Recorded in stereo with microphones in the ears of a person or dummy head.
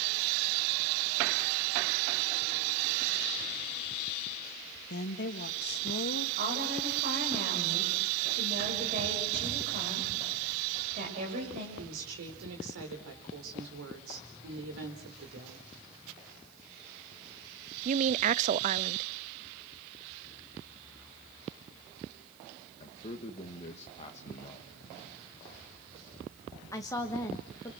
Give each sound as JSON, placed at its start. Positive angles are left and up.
{"t": 4.9, "sound": "a woman speaking", "side_deg": 60, "distance_m": 1.9}
{"t": 6.4, "sound": "a woman speaking", "side_deg": -40, "distance_m": 9.0}
{"t": 11.8, "sound": "a woman speaking", "side_deg": -75, "distance_m": 4.5}
{"t": 17.9, "sound": "a woman speaking", "side_deg": -40, "distance_m": 0.5}
{"t": 22.8, "sound": "a man speaking", "side_deg": 30, "distance_m": 1.7}
{"t": 26.7, "sound": "a woman speaking", "side_deg": 15, "distance_m": 1.5}